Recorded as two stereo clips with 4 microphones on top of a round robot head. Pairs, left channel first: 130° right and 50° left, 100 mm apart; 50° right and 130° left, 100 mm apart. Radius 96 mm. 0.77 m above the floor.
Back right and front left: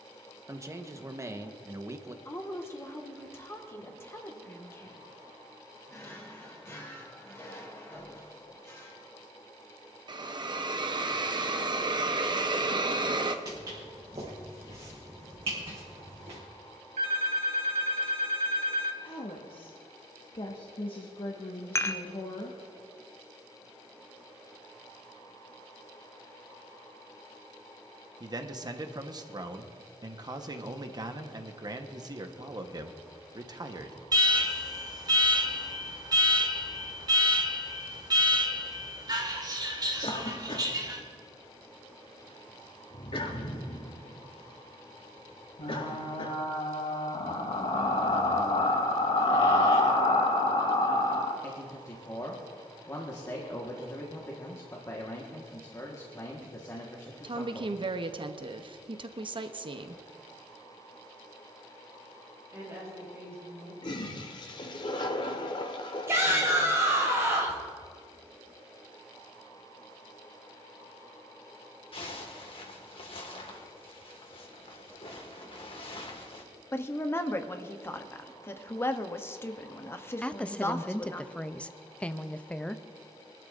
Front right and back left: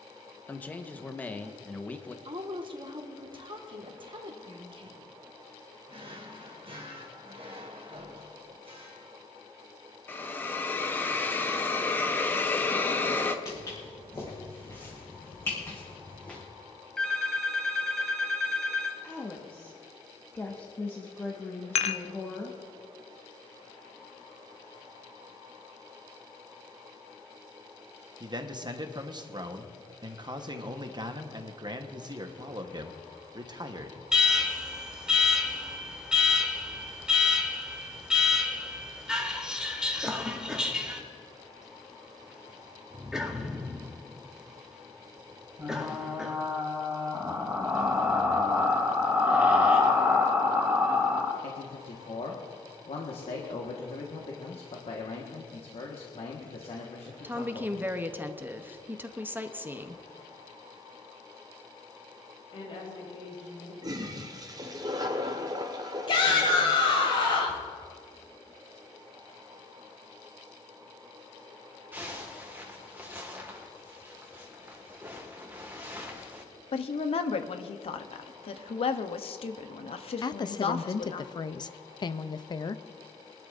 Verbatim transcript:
Some changes were made, and a week later. Almost while we were talking, a telegram came. Alex, gasped Missus Gregory in dismayed horror. He then descended from his throne, and causing only Ganem and the Grand Vizier follow him, retired. eighteen fifty-four, won the state over to the Republicans, but by arrangement transferred his claim to the senatorship. Tom became very attentive. He took me sightseeing. And as they phased me, but he remembered what he thought about, that whoever was stupid enough to Athos had invented the phrase family affair.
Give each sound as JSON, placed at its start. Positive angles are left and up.
{"t": 0.5, "sound": "a man speaking", "azimuth_deg": 15, "distance_m": 1.1}
{"t": 2.2, "sound": "a woman speaking", "azimuth_deg": 165, "distance_m": 1.7}
{"t": 5.9, "sound": "a drawer", "azimuth_deg": 165, "distance_m": 2.0}
{"t": 10.1, "sound": "a hiss", "azimuth_deg": 15, "distance_m": 1.1}
{"t": 13.4, "sound": "footsteps", "azimuth_deg": 0, "distance_m": 5.0}
{"t": 17.0, "sound": "a phone ringing", "azimuth_deg": 30, "distance_m": 2.0}
{"t": 19.0, "sound": "a woman speaking", "azimuth_deg": -115, "distance_m": 1.5}
{"t": 21.8, "sound": "dishes clattering", "azimuth_deg": -65, "distance_m": 0.6}
{"t": 28.2, "sound": "a man speaking", "azimuth_deg": 95, "distance_m": 1.3}
{"t": 34.1, "sound": "an alarm", "azimuth_deg": 50, "distance_m": 1.9}
{"t": 40.0, "sound": "a cough", "azimuth_deg": -145, "distance_m": 2.0}
{"t": 45.6, "sound": "frying", "azimuth_deg": -155, "distance_m": 3.0}
{"t": 51.4, "sound": "a man speaking", "azimuth_deg": -70, "distance_m": 1.6}
{"t": 57.2, "sound": "a woman speaking", "azimuth_deg": 65, "distance_m": 0.9}
{"t": 62.5, "sound": "a woman speaking", "azimuth_deg": -10, "distance_m": 5.5}
{"t": 63.8, "sound": "a toilet flushing", "azimuth_deg": -175, "distance_m": 0.8}
{"t": 66.1, "sound": "a shout", "azimuth_deg": -10, "distance_m": 6.0}
{"t": 71.9, "sound": "a zipper", "azimuth_deg": -160, "distance_m": 1.9}
{"t": 76.7, "sound": "a woman speaking", "azimuth_deg": -65, "distance_m": 0.9}
{"t": 80.2, "sound": "a woman speaking", "azimuth_deg": -55, "distance_m": 0.7}